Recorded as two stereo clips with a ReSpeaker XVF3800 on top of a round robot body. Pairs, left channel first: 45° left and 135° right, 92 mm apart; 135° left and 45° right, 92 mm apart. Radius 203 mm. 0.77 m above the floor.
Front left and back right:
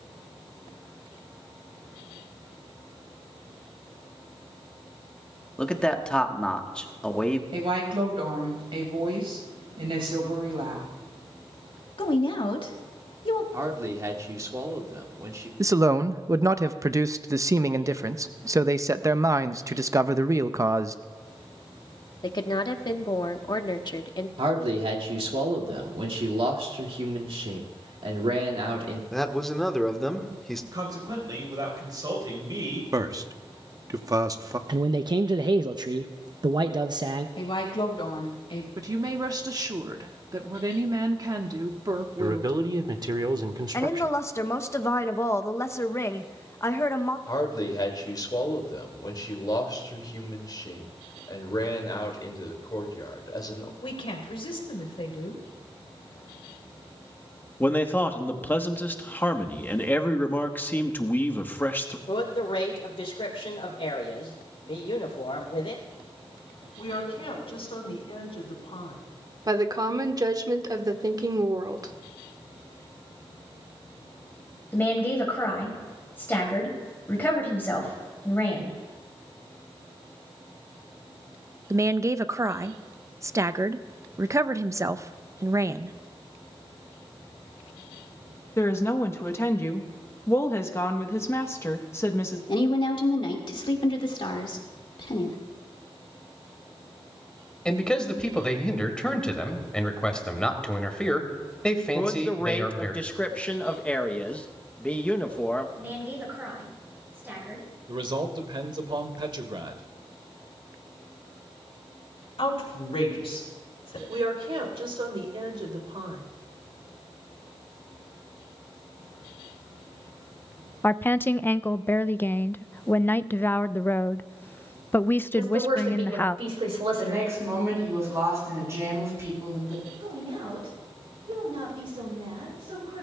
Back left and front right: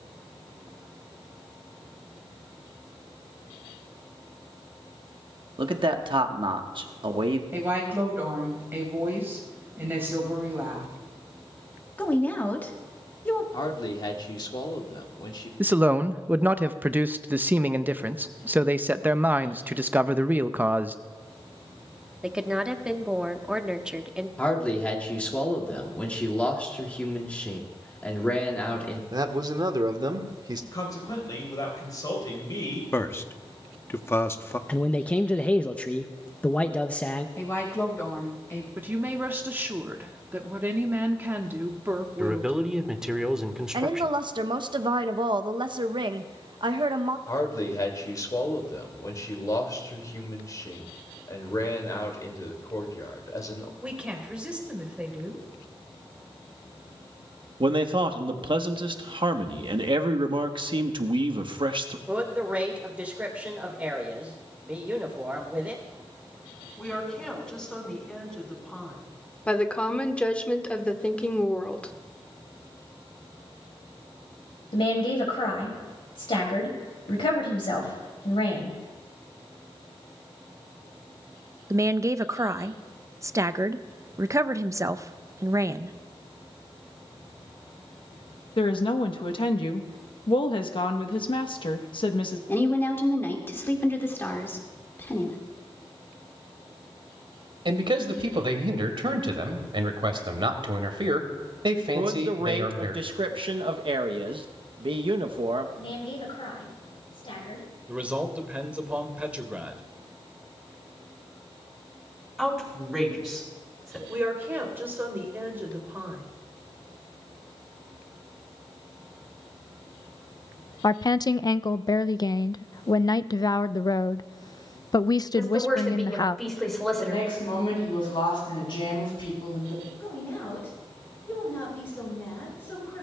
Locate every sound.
5.6 s a man speaking: 35° right, 1.3 m
7.5 s a woman speaking: 110° right, 5 m
12.0 s a woman speaking: 65° left, 1.5 m
13.5 s a man speaking: 170° left, 1.8 m
15.6 s a man speaking: 105° right, 0.7 m
22.2 s a woman speaking: 35° left, 1.2 m
24.4 s a man speaking: 150° right, 2.5 m
29.1 s a man speaking: 40° right, 1.3 m
30.7 s a man speaking: straight behind, 3.5 m
32.9 s a man speaking: 170° right, 1.1 m
34.7 s a man speaking: 155° right, 0.7 m
37.4 s a woman speaking: 75° left, 4.5 m
38.8 s a woman speaking: 105° right, 1.2 m
42.2 s a man speaking: 125° right, 1.3 m
43.7 s a woman speaking: 15° right, 0.9 m
47.3 s a man speaking: 85° left, 2 m
53.8 s a woman speaking: 35° left, 3 m
57.6 s a man speaking: 25° right, 1.2 m
62.1 s a man speaking: 30° left, 3 m
66.8 s a woman speaking: 55° left, 4.5 m
69.5 s a woman speaking: 155° right, 1.3 m
74.7 s a woman speaking: 115° left, 4.5 m
81.7 s a woman speaking: 90° right, 0.7 m
88.6 s a woman speaking: 105° left, 1.2 m
92.5 s a woman speaking: 70° left, 2 m
97.7 s a man speaking: 35° right, 2 m
101.9 s a man speaking: 30° right, 0.9 m
105.8 s a woman speaking: 155° left, 6 m
107.9 s a man speaking: 120° right, 1.8 m
112.4 s a woman speaking: 40° left, 4.5 m
114.1 s a woman speaking: 110° right, 3 m
120.8 s a woman speaking: 105° left, 0.5 m
125.4 s a woman speaking: 135° right, 3 m
127.0 s a woman speaking: 165° left, 7.5 m
130.0 s a woman speaking: 160° right, 7 m